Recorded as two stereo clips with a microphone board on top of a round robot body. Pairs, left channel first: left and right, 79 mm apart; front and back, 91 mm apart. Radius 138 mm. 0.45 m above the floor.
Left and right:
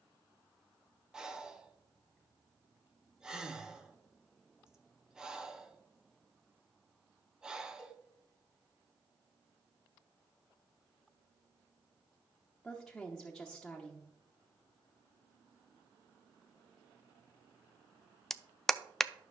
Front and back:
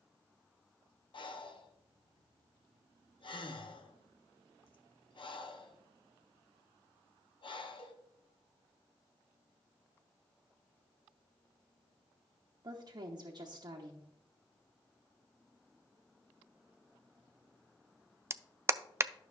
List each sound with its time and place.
1.1 s breathing: 10° right, 1.0 m
7.8 s a cowbell: 10° left, 1.1 m
12.6 s a woman speaking: 175° left, 1.0 m
18.3 s a clap: 170° left, 0.5 m